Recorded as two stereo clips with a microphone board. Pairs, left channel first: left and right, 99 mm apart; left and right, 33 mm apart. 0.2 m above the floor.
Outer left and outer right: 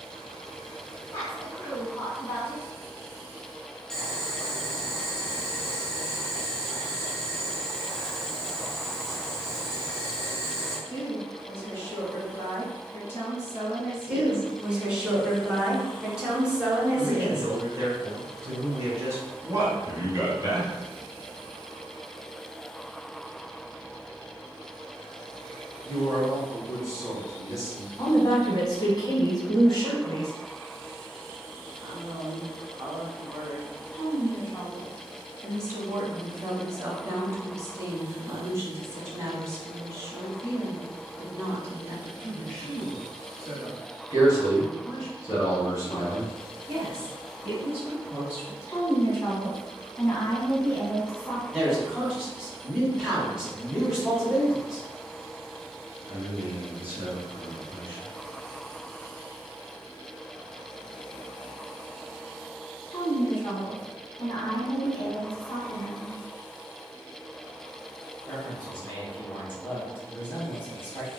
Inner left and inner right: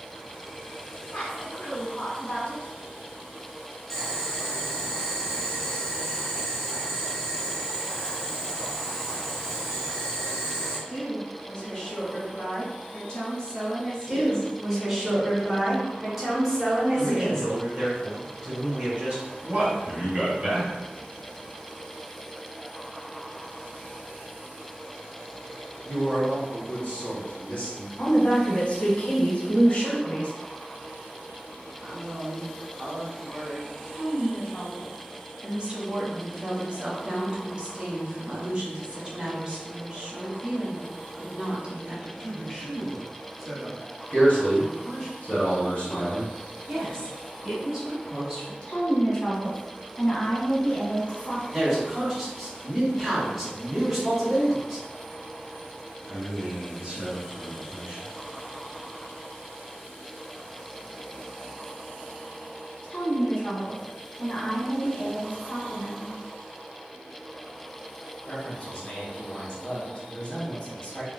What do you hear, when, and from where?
1.1 s a woman speaking: 20° left (ahead or behind), 1.8 m
3.9 s boiling: 5° left (ahead or behind), 1.1 m
10.9 s a woman speaking: 25° left (ahead or behind), 1.3 m
14.1 s a woman speaking: 10° right (ahead or behind), 1.6 m
16.9 s a man speaking: 30° right (ahead or behind), 1.8 m
19.4 s a man speaking: 35° right (ahead or behind), 1.7 m
25.8 s a man speaking: 35° left (ahead or behind), 1.4 m
28.0 s a woman speaking: 40° left (ahead or behind), 1.2 m
31.8 s a man speaking: 30° right (ahead or behind), 1.1 m
33.9 s a woman speaking: 20° left (ahead or behind), 1.4 m
35.4 s a woman speaking: 30° right (ahead or behind), 1.2 m
42.2 s a man speaking: 5° left (ahead or behind), 1.7 m
44.1 s a man speaking: 35° left (ahead or behind), 1.9 m
46.7 s a woman speaking: 20° right (ahead or behind), 1.6 m
48.6 s a woman speaking: 25° left (ahead or behind), 1.3 m
51.5 s a man speaking: 10° right (ahead or behind), 1.8 m
56.1 s a man speaking: 25° right (ahead or behind), 1.4 m
62.8 s a woman speaking: 15° left (ahead or behind), 1.5 m
68.3 s a man speaking: 25° left (ahead or behind), 1.0 m